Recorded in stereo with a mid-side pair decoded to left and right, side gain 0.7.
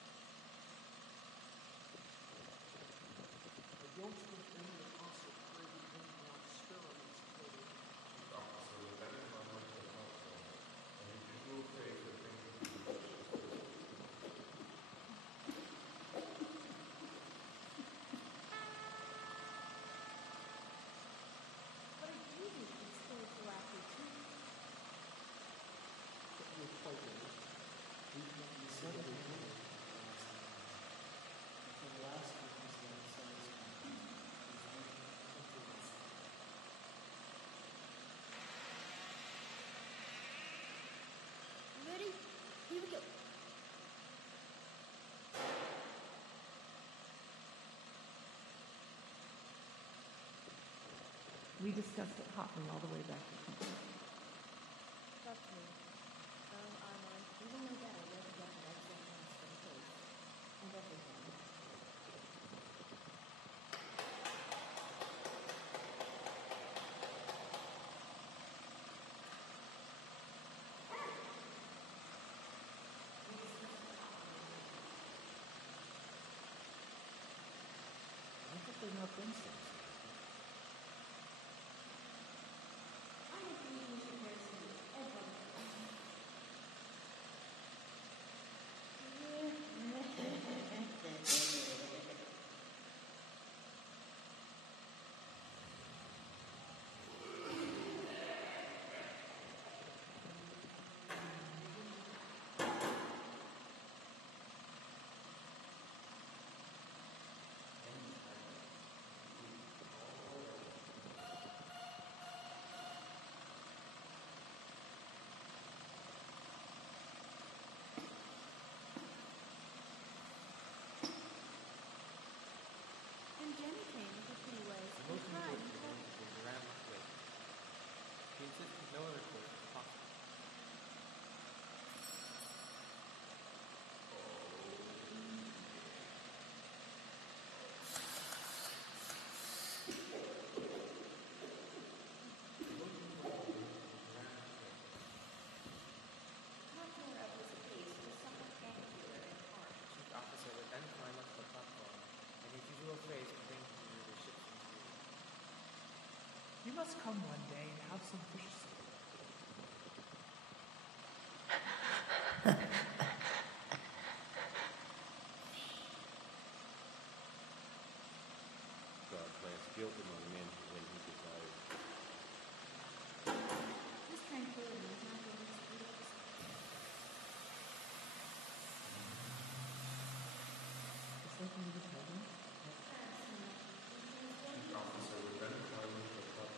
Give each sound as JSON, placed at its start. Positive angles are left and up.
{"t": 3.8, "sound": "a woman speaking", "azimuth_deg": 10, "distance_m": 1.7}
{"t": 8.1, "sound": "a man speaking", "azimuth_deg": -30, "distance_m": 5.0}
{"t": 12.6, "sound": "a whoosh", "azimuth_deg": 60, "distance_m": 1.2}
{"t": 18.2, "sound": "a trumpet", "azimuth_deg": -70, "distance_m": 0.9}
{"t": 22.0, "sound": "a woman speaking", "azimuth_deg": 60, "distance_m": 0.9}
{"t": 26.4, "sound": "a man speaking", "azimuth_deg": 40, "distance_m": 1.0}
{"t": 28.5, "sound": "a man speaking", "azimuth_deg": -10, "distance_m": 2.5}
{"t": 33.8, "sound": "a woman speaking", "azimuth_deg": 25, "distance_m": 3.5}
{"t": 38.3, "sound": "a squeak", "azimuth_deg": 5, "distance_m": 1.2}
{"t": 41.8, "sound": "a child speaking", "azimuth_deg": -30, "distance_m": 0.7}
{"t": 45.3, "sound": "a gunshot", "azimuth_deg": -70, "distance_m": 6.0}
{"t": 51.6, "sound": "a woman speaking", "azimuth_deg": -10, "distance_m": 0.7}
{"t": 53.6, "sound": "a snare drum", "azimuth_deg": 45, "distance_m": 1.8}
{"t": 55.2, "sound": "a woman speaking", "azimuth_deg": 40, "distance_m": 0.8}
{"t": 57.4, "sound": "a woman speaking", "azimuth_deg": -20, "distance_m": 1.2}
{"t": 63.7, "sound": "a clap", "azimuth_deg": 65, "distance_m": 2.5}
{"t": 70.7, "sound": "a dog barking", "azimuth_deg": 15, "distance_m": 3.0}
{"t": 73.2, "sound": "a woman speaking", "azimuth_deg": -60, "distance_m": 6.0}
{"t": 78.5, "sound": "a man speaking", "azimuth_deg": -5, "distance_m": 0.9}
{"t": 83.3, "sound": "a woman speaking", "azimuth_deg": -5, "distance_m": 1.9}
{"t": 85.6, "sound": "a snare drum", "azimuth_deg": -25, "distance_m": 2.5}
{"t": 89.0, "sound": "laughter", "azimuth_deg": 0, "distance_m": 2.0}
{"t": 91.2, "sound": "breaking glass", "azimuth_deg": 15, "distance_m": 2.0}
{"t": 95.3, "sound": "a cough", "azimuth_deg": -40, "distance_m": 5.0}
{"t": 101.1, "sound": "a door slam", "azimuth_deg": 15, "distance_m": 3.0}
{"t": 107.8, "sound": "a man speaking", "azimuth_deg": -20, "distance_m": 4.5}
{"t": 111.2, "sound": "an alarm clock", "azimuth_deg": -20, "distance_m": 3.5}
{"t": 118.0, "sound": "a squeak", "azimuth_deg": -40, "distance_m": 1.4}
{"t": 123.4, "sound": "a woman speaking", "azimuth_deg": -45, "distance_m": 0.9}
{"t": 125.0, "sound": "a man speaking", "azimuth_deg": -55, "distance_m": 1.2}
{"t": 131.9, "sound": "a doorbell", "azimuth_deg": 5, "distance_m": 6.0}
{"t": 134.1, "sound": "a man speaking", "azimuth_deg": -40, "distance_m": 4.5}
{"t": 137.8, "sound": "a drill", "azimuth_deg": 0, "distance_m": 6.0}
{"t": 139.9, "sound": "a whoosh", "azimuth_deg": -40, "distance_m": 3.0}
{"t": 142.7, "sound": "a man speaking", "azimuth_deg": 55, "distance_m": 2.0}
{"t": 144.9, "sound": "cutlery clinking", "azimuth_deg": 45, "distance_m": 1.7}
{"t": 146.6, "sound": "a woman speaking", "azimuth_deg": -40, "distance_m": 2.5}
{"t": 149.9, "sound": "a man speaking", "azimuth_deg": 30, "distance_m": 1.3}
{"t": 156.6, "sound": "a woman speaking", "azimuth_deg": 15, "distance_m": 1.3}
{"t": 161.5, "sound": "breathing", "azimuth_deg": -70, "distance_m": 0.6}
{"t": 165.4, "sound": "whispering", "azimuth_deg": -40, "distance_m": 4.5}
{"t": 169.1, "sound": "a man speaking", "azimuth_deg": -20, "distance_m": 0.8}
{"t": 171.7, "sound": "a door slam", "azimuth_deg": -25, "distance_m": 2.5}
{"t": 174.1, "sound": "a woman speaking", "azimuth_deg": -25, "distance_m": 2.0}
{"t": 176.4, "sound": "singing", "azimuth_deg": -70, "distance_m": 4.0}
{"t": 181.2, "sound": "a woman speaking", "azimuth_deg": 10, "distance_m": 1.0}
{"t": 182.8, "sound": "a woman speaking", "azimuth_deg": -45, "distance_m": 4.0}
{"t": 184.5, "sound": "a man speaking", "azimuth_deg": 55, "distance_m": 2.0}